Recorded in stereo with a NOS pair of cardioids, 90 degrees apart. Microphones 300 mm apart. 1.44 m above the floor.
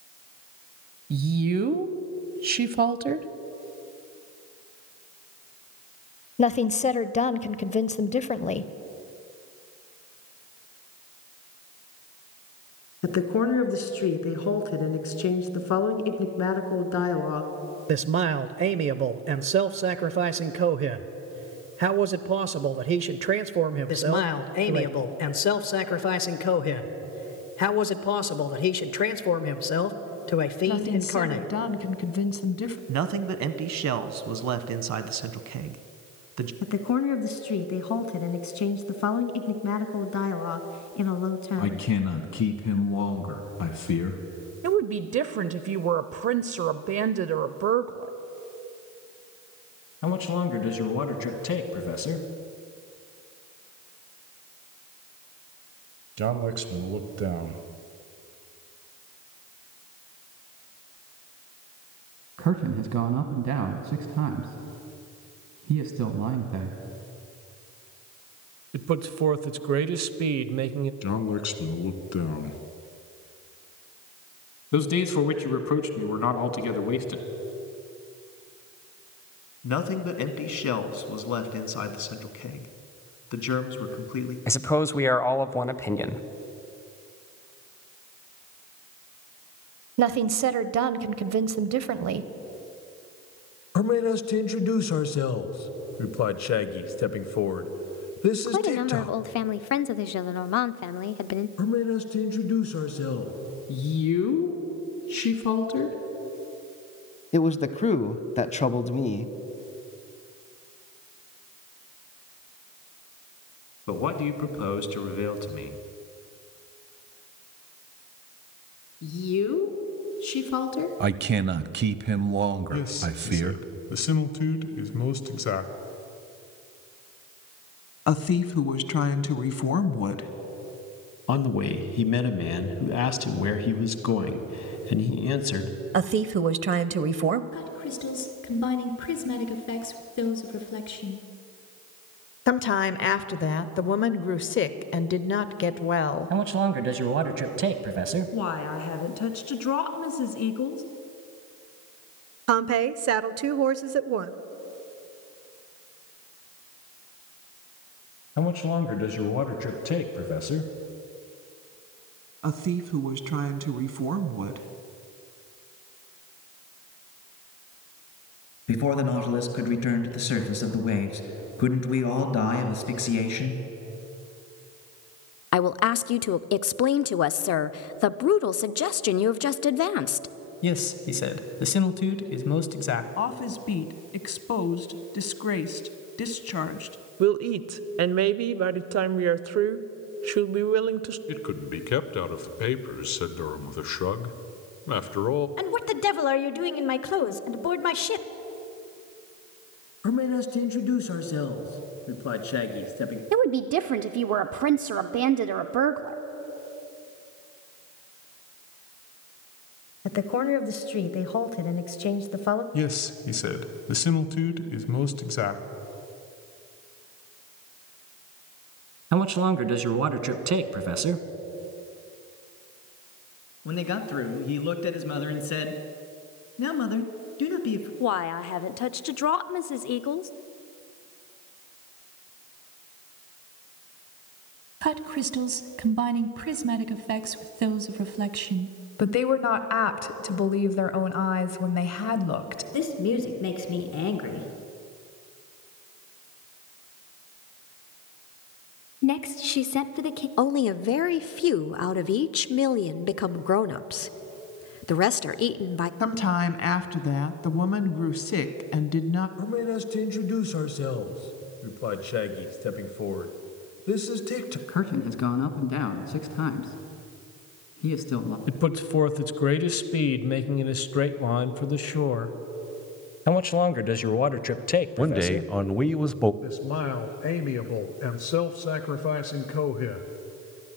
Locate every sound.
1.1 s a woman speaking: 30° right, 0.6 m
6.4 s a woman speaking: 25° left, 0.5 m
13.0 s a woman speaking: 70° left, 1.6 m
17.9 s a man speaking: 45° right, 0.5 m
23.9 s a man speaking: 70° left, 0.9 m
30.7 s a woman speaking: 50° left, 0.9 m
32.9 s a man speaking: 60° right, 1.0 m
36.6 s a woman speaking: 65° left, 1.4 m
41.6 s a man speaking: 60° left, 1.2 m
44.6 s a woman speaking: 50° right, 0.6 m
50.0 s a man speaking: 65° left, 1.3 m
56.2 s a man speaking: 70° right, 0.9 m
62.4 s a man speaking: 65° right, 1.0 m
68.7 s a man speaking: 60° right, 0.7 m
71.0 s a man speaking: 55° left, 1.2 m
74.7 s a man speaking: 65° left, 1.4 m
79.6 s a man speaking: 65° left, 1.4 m
84.5 s a man speaking: 10° left, 0.5 m
90.0 s a woman speaking: 60° right, 0.8 m
93.8 s a man speaking: 60° left, 0.9 m
98.5 s a woman speaking: 60° left, 0.5 m
101.6 s a man speaking: 65° left, 1.4 m
103.7 s a woman speaking: 70° left, 1.5 m
107.3 s a man speaking: 25° left, 0.6 m
113.9 s a man speaking: 70° left, 1.5 m
119.0 s a woman speaking: 70° left, 1.6 m
121.0 s a man speaking: 35° right, 0.6 m
122.7 s a man speaking: 65° left, 1.0 m
128.1 s a woman speaking: 55° left, 1.0 m
131.3 s a man speaking: 70° left, 1.3 m
135.9 s a woman speaking: 40° right, 0.6 m
137.5 s a woman speaking: 65° left, 1.7 m
142.5 s a woman speaking: 45° left, 0.6 m
146.3 s a man speaking: 65° right, 1.0 m
148.3 s a woman speaking: 65° left, 1.4 m
152.5 s a woman speaking: 55° right, 0.6 m
158.4 s a man speaking: 60° left, 1.0 m
162.4 s a woman speaking: 60° right, 1.0 m
168.7 s a man speaking: 70° left, 1.9 m
175.5 s a woman speaking: 55° left, 0.5 m
180.6 s a man speaking: 65° left, 1.1 m
183.2 s a woman speaking: 50° left, 0.9 m
187.2 s a woman speaking: 60° right, 0.6 m
191.3 s a man speaking: 70° left, 0.9 m
195.6 s a woman speaking: 65° left, 0.8 m
200.0 s a man speaking: 65° left, 1.5 m
203.3 s a woman speaking: 70° right, 0.6 m
210.1 s a woman speaking: 60° left, 0.9 m
212.7 s a man speaking: 60° left, 0.9 m
219.1 s a man speaking: 65° right, 1.1 m
223.7 s a man speaking: 65° left, 1.4 m
228.0 s a woman speaking: 60° left, 0.6 m
234.8 s a woman speaking: 50° right, 0.8 m
239.0 s a woman speaking: 65° left, 1.0 m
242.7 s a woman speaking: 70° left, 1.7 m
249.0 s a woman speaking: 65° left, 0.7 m
250.4 s a woman speaking: 50° left, 0.5 m
256.0 s a woman speaking: 50° left, 0.9 m
259.4 s a man speaking: 70° left, 1.1 m
264.7 s a man speaking: 65° left, 1.4 m
268.5 s a man speaking: 50° left, 0.8 m
273.3 s a man speaking: 30° left, 0.5 m
275.0 s a man speaking: 5° left, 0.5 m
276.4 s a man speaking: 55° left, 0.7 m